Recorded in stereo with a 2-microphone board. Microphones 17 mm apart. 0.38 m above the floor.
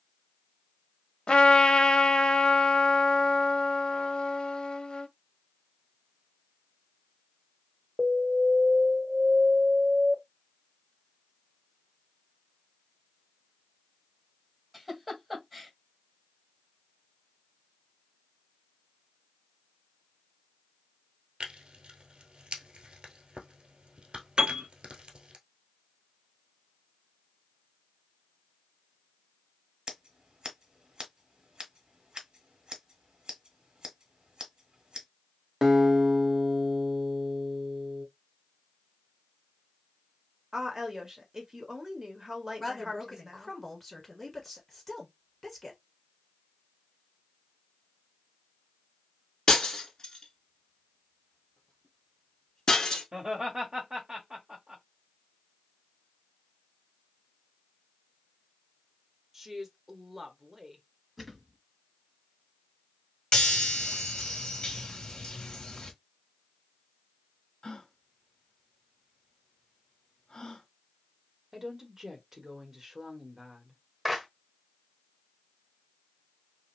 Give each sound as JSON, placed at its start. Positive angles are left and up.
{"t": 1.3, "sound": "a trumpet", "side_deg": 75, "distance_m": 0.5}
{"t": 8.0, "sound": "an alarm", "side_deg": -15, "distance_m": 1.0}
{"t": 14.7, "sound": "a giggle", "side_deg": 0, "distance_m": 2.0}
{"t": 21.4, "sound": "tearing paper", "side_deg": -85, "distance_m": 1.2}
{"t": 24.4, "sound": "a piano", "side_deg": -70, "distance_m": 0.6}
{"t": 29.9, "sound": "scissors", "side_deg": -55, "distance_m": 1.1}
{"t": 35.6, "sound": "a guitar", "side_deg": -25, "distance_m": 0.9}
{"t": 40.5, "sound": "a woman speaking", "side_deg": -30, "distance_m": 1.2}
{"t": 42.6, "sound": "a woman speaking", "side_deg": 5, "distance_m": 1.4}
{"t": 49.5, "sound": "breaking glass", "side_deg": 45, "distance_m": 1.2}
{"t": 53.1, "sound": "laughter", "side_deg": -35, "distance_m": 1.1}
{"t": 59.3, "sound": "a woman speaking", "side_deg": -20, "distance_m": 0.8}
{"t": 61.2, "sound": "a thud", "side_deg": 0, "distance_m": 1.5}
{"t": 63.3, "sound": "a chime", "side_deg": 65, "distance_m": 1.1}
{"t": 67.6, "sound": "a gasp", "side_deg": 65, "distance_m": 1.1}
{"t": 71.5, "sound": "a woman speaking", "side_deg": -30, "distance_m": 1.1}
{"t": 74.0, "sound": "a clap", "side_deg": -5, "distance_m": 0.9}